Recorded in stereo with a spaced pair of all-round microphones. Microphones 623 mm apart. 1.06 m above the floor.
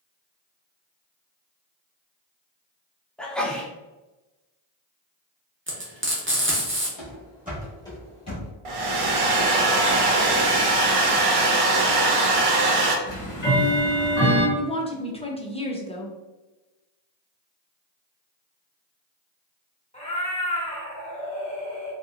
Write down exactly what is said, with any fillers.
You wanted me twenty years ago.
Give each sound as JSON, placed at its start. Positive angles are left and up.
{"t": 3.2, "sound": "a sneeze", "side_deg": 0, "distance_m": 0.7}
{"t": 5.7, "sound": "frying", "side_deg": -20, "distance_m": 0.8}
{"t": 7.0, "sound": "running footsteps", "side_deg": -30, "distance_m": 1.4}
{"t": 8.7, "sound": "a hair dryer", "side_deg": -65, "distance_m": 0.6}
{"t": 13.1, "sound": "ticking", "side_deg": 30, "distance_m": 1.4}
{"t": 14.6, "sound": "a woman speaking", "side_deg": 10, "distance_m": 0.5}
{"t": 19.9, "sound": "a cat meowing", "side_deg": 10, "distance_m": 1.1}